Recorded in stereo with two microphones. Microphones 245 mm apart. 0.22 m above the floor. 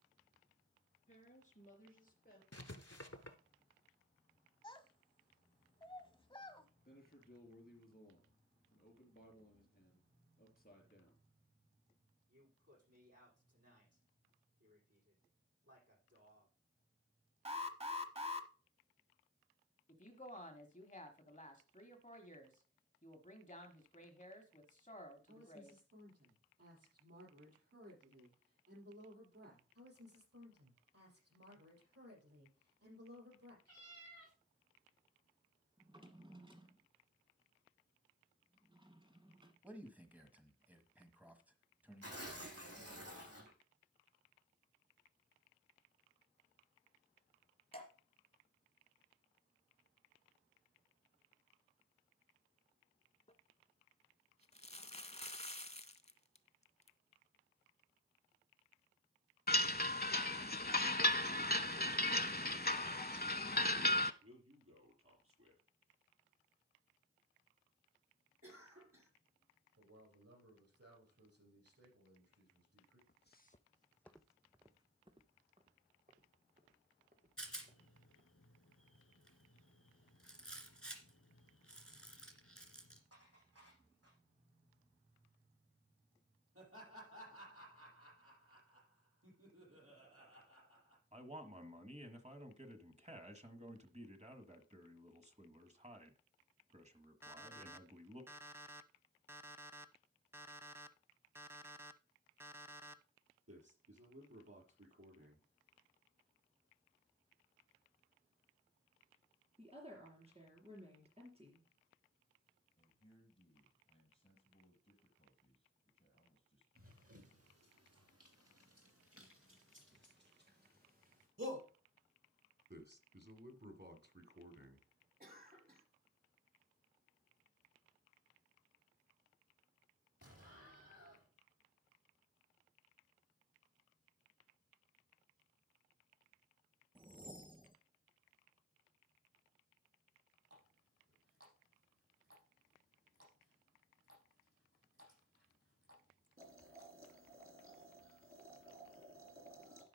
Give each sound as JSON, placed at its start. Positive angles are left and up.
{"t": 1.1, "sound": "a woman speaking", "side_deg": 30, "distance_m": 3.5}
{"t": 2.5, "sound": "writing", "side_deg": 80, "distance_m": 1.0}
{"t": 4.6, "sound": "a child speaking", "side_deg": 20, "distance_m": 1.0}
{"t": 6.8, "sound": "a man speaking", "side_deg": 40, "distance_m": 3.5}
{"t": 12.3, "sound": "a man speaking", "side_deg": -80, "distance_m": 8.5}
{"t": 17.4, "sound": "an alarm", "side_deg": -25, "distance_m": 0.8}
{"t": 19.9, "sound": "a woman speaking", "side_deg": 30, "distance_m": 1.3}
{"t": 25.3, "sound": "a woman speaking", "side_deg": -75, "distance_m": 8.0}
{"t": 29.8, "sound": "a woman speaking", "side_deg": -80, "distance_m": 7.0}
{"t": 33.6, "sound": "a cat meowing", "side_deg": -90, "distance_m": 6.5}
{"t": 35.8, "sound": "a drawer", "side_deg": -20, "distance_m": 1.1}
{"t": 39.6, "sound": "a man speaking", "side_deg": -5, "distance_m": 1.4}
{"t": 42.0, "sound": "tearing paper", "side_deg": -80, "distance_m": 7.0}
{"t": 47.7, "sound": "dripping", "side_deg": 25, "distance_m": 1.9}
{"t": 53.3, "sound": "crumpling", "side_deg": 25, "distance_m": 0.5}
{"t": 59.5, "sound": "a chime", "side_deg": 40, "distance_m": 0.5}
{"t": 64.2, "sound": "a man speaking", "side_deg": -70, "distance_m": 6.5}
{"t": 68.4, "sound": "a cough", "side_deg": -70, "distance_m": 4.0}
{"t": 69.8, "sound": "a man speaking", "side_deg": -80, "distance_m": 7.0}
{"t": 73.1, "sound": "footsteps", "side_deg": 50, "distance_m": 0.7}
{"t": 77.4, "sound": "a rattle", "side_deg": 65, "distance_m": 2.0}
{"t": 83.1, "sound": "dishes clattering", "side_deg": -80, "distance_m": 7.5}
{"t": 86.5, "sound": "laughter", "side_deg": -65, "distance_m": 5.5}
{"t": 91.1, "sound": "a man speaking", "side_deg": -30, "distance_m": 1.3}
{"t": 97.2, "sound": "an alarm clock", "side_deg": -10, "distance_m": 0.5}
{"t": 103.5, "sound": "a man speaking", "side_deg": -75, "distance_m": 4.5}
{"t": 109.6, "sound": "a woman speaking", "side_deg": -25, "distance_m": 4.0}
{"t": 112.8, "sound": "a man speaking", "side_deg": 20, "distance_m": 5.5}
{"t": 116.8, "sound": "running footsteps", "side_deg": -65, "distance_m": 2.5}
{"t": 121.4, "sound": "a shout", "side_deg": -55, "distance_m": 3.0}
{"t": 122.7, "sound": "a man speaking", "side_deg": -45, "distance_m": 1.7}
{"t": 125.2, "sound": "a cough", "side_deg": -35, "distance_m": 1.1}
{"t": 130.2, "sound": "an explosion", "side_deg": -80, "distance_m": 8.5}
{"t": 136.9, "sound": "a whoosh", "side_deg": -20, "distance_m": 1.0}
{"t": 140.5, "sound": "a running tap", "side_deg": -70, "distance_m": 6.0}
{"t": 146.4, "sound": "boiling", "side_deg": -60, "distance_m": 2.5}